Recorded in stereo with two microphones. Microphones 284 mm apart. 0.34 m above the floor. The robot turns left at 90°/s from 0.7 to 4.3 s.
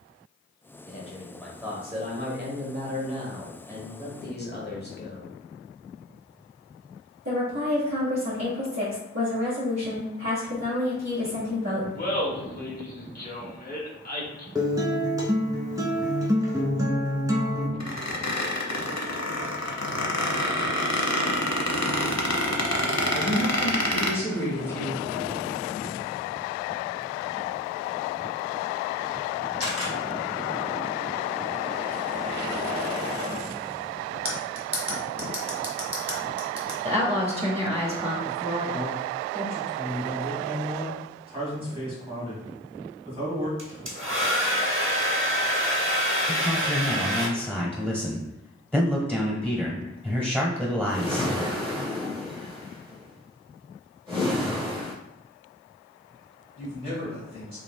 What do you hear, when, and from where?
0.9 s a man speaking: 60° left, 1.2 m; by 5.3 s 110° left, 1.2 m
7.2 s a woman speaking: 55° right (ahead or behind), 1.8 m
11.9 s laughter: 30° left (ahead or behind), 0.9 m
14.6 s a guitar: 10° right (ahead or behind), 0.9 m
17.8 s a squeak: 65° left (ahead or behind), 0.7 m
23.1 s a woman speaking: 10° left (ahead or behind), 1.6 m
29.6 s a camera shutter: 20° right (ahead or behind), 1.5 m
34.2 s cutlery clinking: 35° right (ahead or behind), 1.3 m
36.9 s a woman speaking: 20° right (ahead or behind), 0.9 m
38.2 s a man speaking: 20° right (ahead or behind), 2.0 m
43.6 s a hair dryer: 45° right (ahead or behind), 0.8 m
46.3 s a man speaking: 5° right (ahead or behind), 1.0 m
50.9 s a whoosh: 20° right (ahead or behind), 1.2 m
56.6 s a man speaking: 45° right (ahead or behind), 1.7 m